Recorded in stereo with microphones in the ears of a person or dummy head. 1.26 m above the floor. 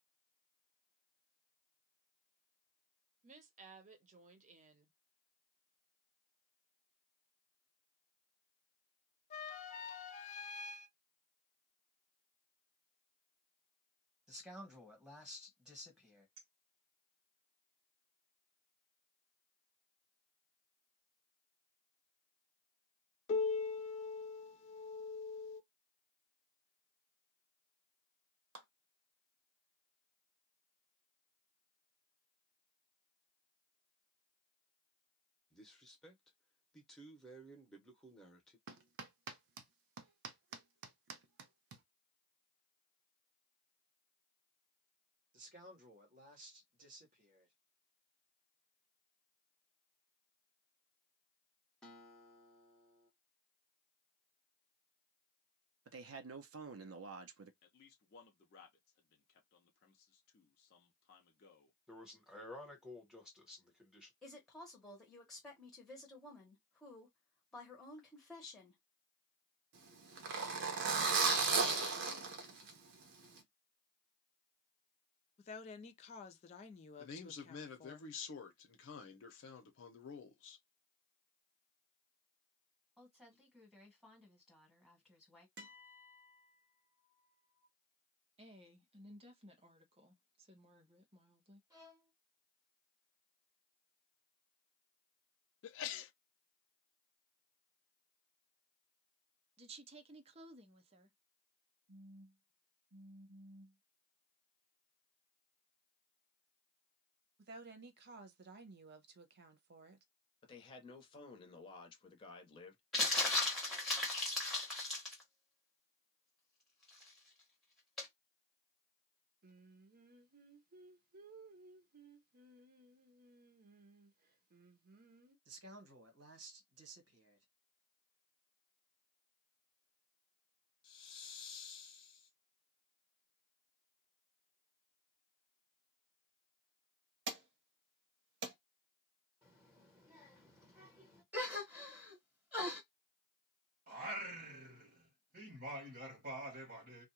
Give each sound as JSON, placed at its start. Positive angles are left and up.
{"t": 3.2, "sound": "a woman speaking", "side_deg": -45, "distance_m": 0.7}
{"t": 9.3, "sound": "a flute", "side_deg": 40, "distance_m": 0.6}
{"t": 14.3, "sound": "a man speaking", "side_deg": 0, "distance_m": 1.4}
{"t": 16.4, "sound": "a clink", "side_deg": -20, "distance_m": 1.1}
{"t": 23.3, "sound": "a piano", "side_deg": 35, "distance_m": 0.7}
{"t": 28.6, "sound": "a clap", "side_deg": -80, "distance_m": 0.9}
{"t": 35.5, "sound": "a man speaking", "side_deg": 0, "distance_m": 0.9}
{"t": 38.7, "sound": "hammering", "side_deg": -60, "distance_m": 0.5}
{"t": 45.3, "sound": "a man speaking", "side_deg": -35, "distance_m": 1.0}
{"t": 51.8, "sound": "a guitar", "side_deg": 5, "distance_m": 0.7}
{"t": 55.9, "sound": "a man speaking", "side_deg": -70, "distance_m": 0.5}
{"t": 57.6, "sound": "a man speaking", "side_deg": 50, "distance_m": 0.7}
{"t": 61.9, "sound": "a man speaking", "side_deg": 5, "distance_m": 1.3}
{"t": 64.2, "sound": "a woman speaking", "side_deg": 5, "distance_m": 1.1}
{"t": 69.7, "sound": "a zipper", "side_deg": -65, "distance_m": 0.8}
{"t": 75.4, "sound": "a woman speaking", "side_deg": 35, "distance_m": 0.6}
{"t": 77.0, "sound": "a man speaking", "side_deg": 70, "distance_m": 0.9}
{"t": 83.0, "sound": "a woman speaking", "side_deg": 0, "distance_m": 1.4}
{"t": 85.6, "sound": "a guitar", "side_deg": -50, "distance_m": 0.8}
{"t": 88.4, "sound": "a woman speaking", "side_deg": -25, "distance_m": 0.6}
{"t": 91.7, "sound": "a violin", "side_deg": -15, "distance_m": 0.7}
{"t": 95.6, "sound": "a sneeze", "side_deg": 65, "distance_m": 0.6}
{"t": 99.6, "sound": "a woman speaking", "side_deg": -35, "distance_m": 0.5}
{"t": 101.9, "sound": "a phone buzzing", "side_deg": -45, "distance_m": 0.8}
{"t": 107.4, "sound": "a woman speaking", "side_deg": -60, "distance_m": 0.8}
{"t": 110.4, "sound": "a man speaking", "side_deg": 25, "distance_m": 0.9}
{"t": 112.9, "sound": "crumpling", "side_deg": 5, "distance_m": 1.1}
{"t": 119.4, "sound": "singing", "side_deg": -55, "distance_m": 0.7}
{"t": 125.5, "sound": "a man speaking", "side_deg": -70, "distance_m": 1.3}
{"t": 130.8, "sound": "a hiss", "side_deg": 30, "distance_m": 0.9}
{"t": 137.3, "sound": "an alarm", "side_deg": -60, "distance_m": 1.0}
{"t": 139.4, "sound": "a child speaking", "side_deg": -5, "distance_m": 1.2}
{"t": 141.3, "sound": "a gasp", "side_deg": -10, "distance_m": 1.1}
{"t": 143.9, "sound": "singing", "side_deg": -40, "distance_m": 1.3}